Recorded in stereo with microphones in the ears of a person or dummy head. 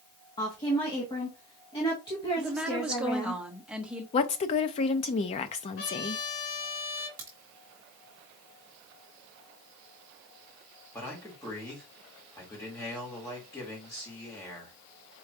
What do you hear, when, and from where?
0.4 s a woman speaking: 25° left (ahead or behind), 1.5 m
2.4 s a woman speaking: 5° right (ahead or behind), 1.1 m
4.1 s a woman speaking: 30° left (ahead or behind), 0.5 m
5.8 s a trumpet: 60° left (ahead or behind), 1.9 m
7.2 s a crack: 20° right (ahead or behind), 1.4 m
10.9 s a man speaking: 15° left (ahead or behind), 2.5 m